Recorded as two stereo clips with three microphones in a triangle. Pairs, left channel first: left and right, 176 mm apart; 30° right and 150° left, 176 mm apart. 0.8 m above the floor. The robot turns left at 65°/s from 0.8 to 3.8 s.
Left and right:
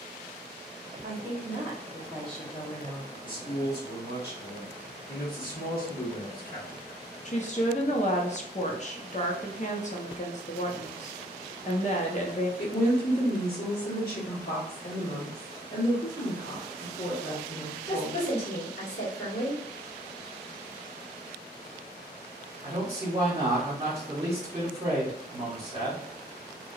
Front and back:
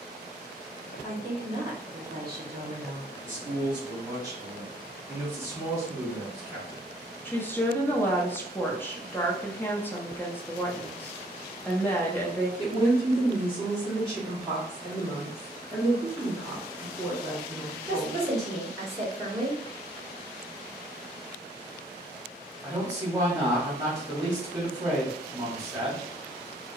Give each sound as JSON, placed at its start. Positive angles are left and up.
{"t": 1.0, "sound": "a woman speaking", "azimuth_deg": -100, "distance_m": 1.5}
{"t": 3.2, "sound": "a man speaking", "azimuth_deg": 120, "distance_m": 1.9}
{"t": 5.1, "sound": "a man speaking", "azimuth_deg": 80, "distance_m": 1.5}
{"t": 7.2, "sound": "a woman speaking", "azimuth_deg": 45, "distance_m": 0.7}
{"t": 12.6, "sound": "a woman speaking", "azimuth_deg": 80, "distance_m": 1.6}
{"t": 17.9, "sound": "a woman speaking", "azimuth_deg": 80, "distance_m": 1.7}
{"t": 22.6, "sound": "a man speaking", "azimuth_deg": -130, "distance_m": 1.0}